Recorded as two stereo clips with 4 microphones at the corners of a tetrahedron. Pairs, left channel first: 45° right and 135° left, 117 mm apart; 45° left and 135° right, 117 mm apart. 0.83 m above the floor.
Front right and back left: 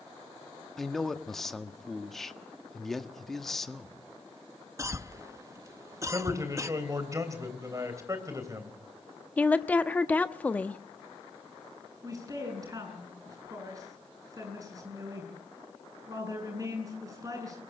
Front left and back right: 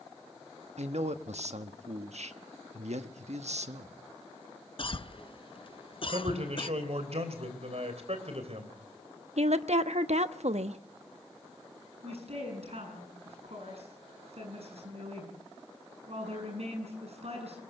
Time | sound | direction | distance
0.8 | a man speaking | 130° right | 1.2 m
4.8 | a cough | 75° left | 0.8 m
6.1 | a man speaking | 165° right | 3 m
9.4 | a woman speaking | 120° right | 0.9 m
12.0 | a woman speaking | 165° right | 7.5 m